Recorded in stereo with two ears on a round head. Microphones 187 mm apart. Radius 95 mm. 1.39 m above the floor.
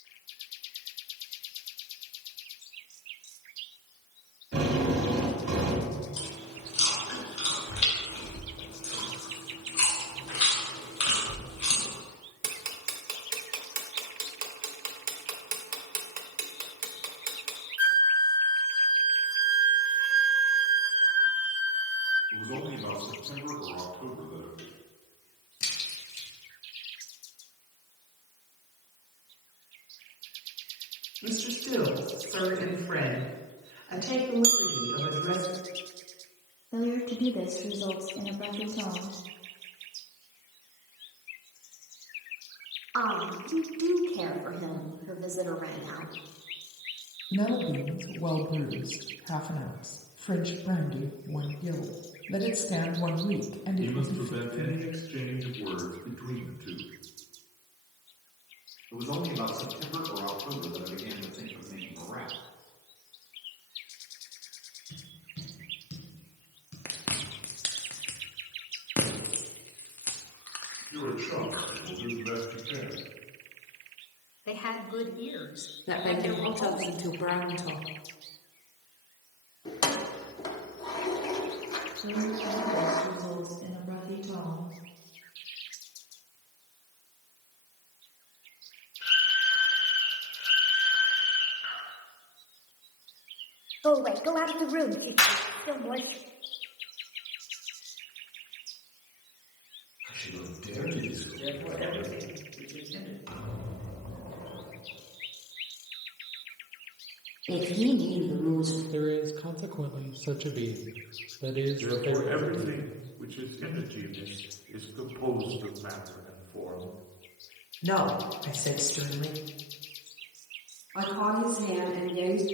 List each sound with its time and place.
4.5 s a drill: 60° right (ahead or behind), 1.5 m
6.2 s chewing: 35° left (ahead or behind), 2.5 m
12.4 s ticking: 45° right (ahead or behind), 0.9 m
17.8 s a flute: 65° right (ahead or behind), 0.9 m
22.3 s a man speaking: 25° right (ahead or behind), 1.7 m
24.6 s a crack: 40° left (ahead or behind), 1.9 m
31.2 s a woman speaking: 65° right (ahead or behind), 2 m
34.4 s a bell: 60° right (ahead or behind), 1.9 m
36.7 s a woman speaking: 15° left (ahead or behind), 0.6 m
42.9 s a woman speaking: 80° right, 1.0 m
47.3 s a woman speaking: 20° left (ahead or behind), 0.6 m
53.8 s a man speaking: 70° right (ahead or behind), 2 m
58.9 s a man speaking: centre (ahead or behind), 2 m
64.9 s tapping: 35° left (ahead or behind), 2.5 m
66.8 s chewing: 10° left (ahead or behind), 0.6 m
70.9 s a man speaking: 45° left (ahead or behind), 3 m
74.5 s a woman speaking: 80° left, 0.7 m
75.9 s a woman speaking: 55° left (ahead or behind), 0.6 m
79.7 s keys jangling: 20° left (ahead or behind), 0.5 m
82.0 s a woman speaking: 50° right (ahead or behind), 1.2 m
89.0 s a scream: 55° left (ahead or behind), 0.9 m
93.8 s a woman speaking: 10° left (ahead or behind), 0.5 m
95.2 s a clap: 30° left (ahead or behind), 2.5 m
100.0 s a man speaking: 45° left (ahead or behind), 2 m
101.4 s a man speaking: 55° left (ahead or behind), 2.5 m
103.3 s a squeak: 50° right (ahead or behind), 2.5 m
107.5 s a woman speaking: 5° right (ahead or behind), 0.8 m
108.9 s a man speaking: 30° right (ahead or behind), 0.6 m
111.8 s a man speaking: 75° right (ahead or behind), 1.2 m
117.8 s a woman speaking: 55° left (ahead or behind), 0.7 m
121.0 s a woman speaking: 20° right (ahead or behind), 1.5 m